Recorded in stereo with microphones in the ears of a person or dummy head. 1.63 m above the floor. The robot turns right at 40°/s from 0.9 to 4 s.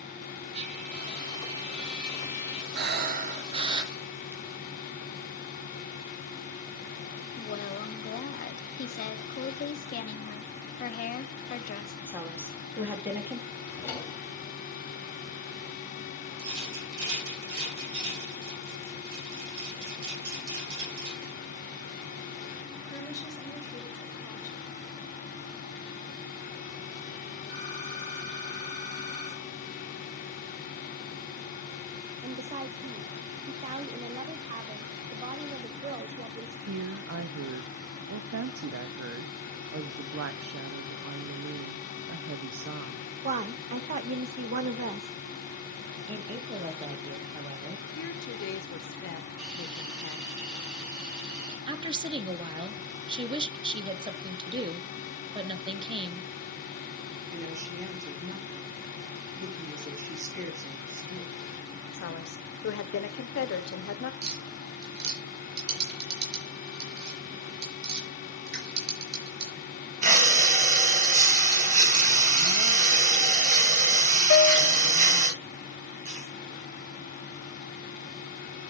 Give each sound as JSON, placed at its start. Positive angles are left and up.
{"t": 0.5, "sound": "a trumpet", "azimuth_deg": -75, "distance_m": 1.9}
{"t": 2.7, "sound": "breathing", "azimuth_deg": -65, "distance_m": 0.9}
{"t": 7.4, "sound": "a woman speaking", "side_deg": 50, "distance_m": 1.1}
{"t": 12.1, "sound": "a woman speaking", "side_deg": -10, "distance_m": 3.0}
{"t": 13.6, "sound": "a drawer", "side_deg": 15, "distance_m": 2.5}
{"t": 16.4, "sound": "a rattle", "side_deg": -85, "distance_m": 6.5}
{"t": 22.9, "sound": "a woman speaking", "side_deg": 25, "distance_m": 4.0}
{"t": 27.5, "sound": "a phone ringing", "side_deg": -80, "distance_m": 6.0}
{"t": 32.2, "sound": "a woman speaking", "side_deg": -35, "distance_m": 0.6}
{"t": 36.7, "sound": "a woman speaking", "side_deg": -85, "distance_m": 0.5}
{"t": 43.2, "sound": "a woman speaking", "side_deg": -45, "distance_m": 0.8}
{"t": 46.1, "sound": "a woman speaking", "side_deg": -30, "distance_m": 1.4}
{"t": 48.0, "sound": "a woman speaking", "side_deg": 55, "distance_m": 0.9}
{"t": 49.4, "sound": "a hiss", "side_deg": -65, "distance_m": 2.0}
{"t": 51.7, "sound": "a woman speaking", "side_deg": -25, "distance_m": 1.0}
{"t": 57.3, "sound": "a woman speaking", "side_deg": -45, "distance_m": 3.0}
{"t": 61.9, "sound": "a woman speaking", "side_deg": 60, "distance_m": 0.8}
{"t": 64.2, "sound": "tapping", "side_deg": -60, "distance_m": 4.5}
{"t": 70.0, "sound": "breathing", "side_deg": -45, "distance_m": 3.0}
{"t": 74.3, "sound": "a piano", "side_deg": 60, "distance_m": 0.5}
{"t": 76.0, "sound": "a dropped coin", "side_deg": -40, "distance_m": 5.0}